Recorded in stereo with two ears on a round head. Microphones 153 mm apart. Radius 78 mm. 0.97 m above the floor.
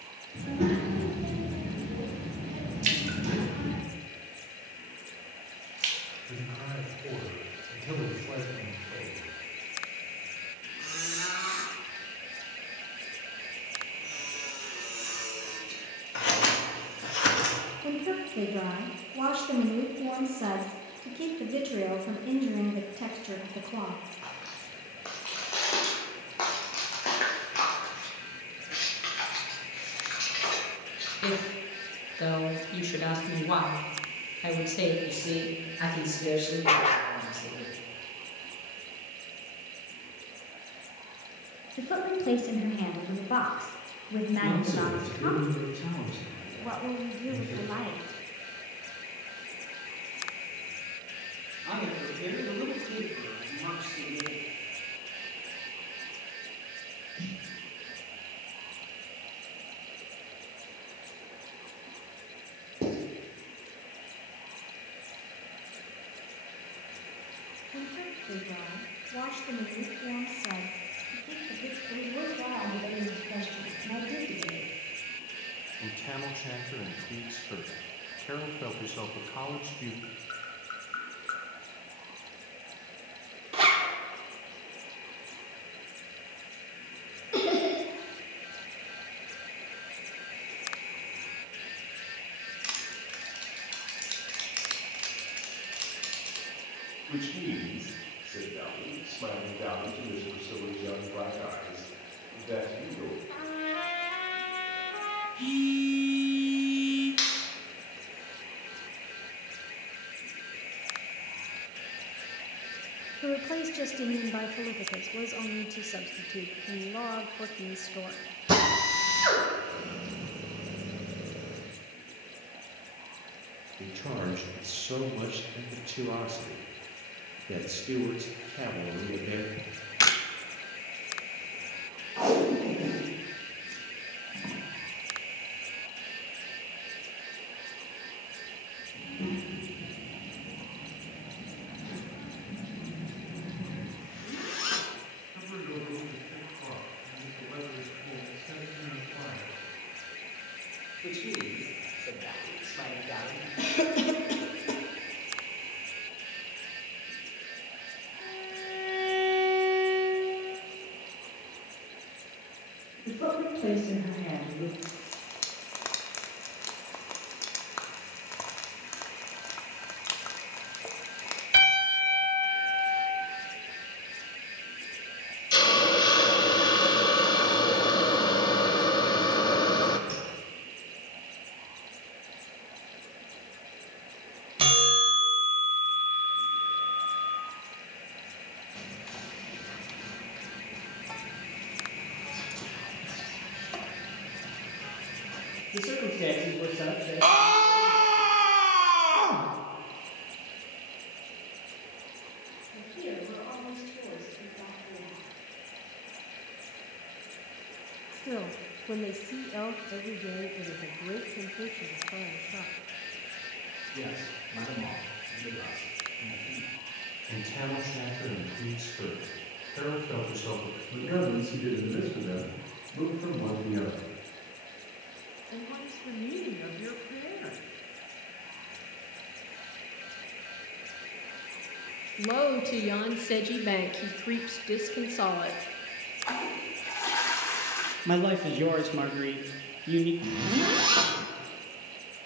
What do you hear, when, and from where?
0.3 s a child speaking: 35° right (ahead or behind), 1.7 m
2.8 s a splash: 40° right (ahead or behind), 1.1 m
6.3 s a man speaking: 20° right (ahead or behind), 2.5 m
10.8 s a squeak: 65° right (ahead or behind), 2 m
16.1 s scissors: 65° left (ahead or behind), 1.4 m
17.8 s a woman speaking: 30° right (ahead or behind), 1.0 m
24.2 s footsteps: 5° right (ahead or behind), 2 m; by 31.4 s 70° left (ahead or behind), 4 m
31.2 s a woman speaking: 60° left (ahead or behind), 1.3 m
35.0 s a man speaking: 55° left (ahead or behind), 4 m
36.6 s a dog barking: 35° left (ahead or behind), 0.6 m
41.8 s a woman speaking: 45° left (ahead or behind), 1.0 m
44.4 s a man speaking: 20° left (ahead or behind), 1.8 m
46.6 s a woman speaking: 5° right (ahead or behind), 1.2 m
51.6 s a man speaking: 35° right (ahead or behind), 2.5 m
57.2 s a snare drum: 45° right (ahead or behind), 2 m
62.8 s writing: 55° right (ahead or behind), 1.7 m
67.7 s a woman speaking: 35° left (ahead or behind), 1.1 m
71.9 s a woman speaking: 40° right (ahead or behind), 2 m
75.8 s a man speaking: 10° left (ahead or behind), 0.9 m
80.0 s tapping: 25° left (ahead or behind), 1.5 m
83.5 s a zipper: 35° right (ahead or behind), 1.2 m
87.3 s laughter: 15° left (ahead or behind), 1.0 m
92.6 s crushing: 10° right (ahead or behind), 0.9 m
97.1 s a man speaking: 10° right (ahead or behind), 3 m
103.3 s a trumpet: 35° left (ahead or behind), 0.8 m
105.3 s a phone buzzing: 5° right (ahead or behind), 2.5 m
107.2 s a clap: 65° left (ahead or behind), 1.1 m
113.2 s a woman speaking: 15° left (ahead or behind), 0.5 m
118.5 s a drill: 25° right (ahead or behind), 2.5 m
123.8 s a man speaking: 35° right (ahead or behind), 1.1 m
129.6 s a camera shutter: 20° left (ahead or behind), 0.6 m
132.2 s tape being pulled: 20° right (ahead or behind), 1.2 m
138.9 s a child speaking: 40° left (ahead or behind), 1.2 m
144.0 s a zipper: 80° left, 0.9 m
145.3 s a man speaking: 60° right (ahead or behind), 4 m
151.0 s a man speaking: 20° left (ahead or behind), 1.7 m
153.6 s a cough: 40° left (ahead or behind), 1.0 m
158.2 s a violin: 45° left (ahead or behind), 2.5 m
163.1 s a woman speaking: 40° left (ahead or behind), 4 m
164.8 s frying: 15° left (ahead or behind), 0.6 m
171.5 s a piano: 60° right (ahead or behind), 3.5 m
175.5 s a hiss: 25° left (ahead or behind), 0.5 m
180.1 s tapping: 10° right (ahead or behind), 3 m
184.6 s a bell: 30° right (ahead or behind), 0.8 m
188.8 s whispering: 5° left (ahead or behind), 0.5 m
195.7 s a man speaking: 15° left (ahead or behind), 1.1 m
197.2 s a scream: 45° right (ahead or behind), 0.5 m
202.7 s a woman speaking: 35° left (ahead or behind), 3 m
208.1 s a woman speaking: 15° left (ahead or behind), 0.5 m
213.9 s a man speaking: centre (ahead or behind), 3.5 m
217.3 s a man speaking: 20° left (ahead or behind), 3 m
220.9 s a man speaking: 70° left (ahead or behind), 3.5 m
225.5 s a woman speaking: 70° left (ahead or behind), 0.9 m
232.2 s a woman speaking: 45° left (ahead or behind), 0.6 m
236.2 s a toilet flushing: 15° left (ahead or behind), 0.7 m
238.1 s a man speaking: 40° right (ahead or behind), 0.6 m
240.2 s a zipper: 25° right (ahead or behind), 0.7 m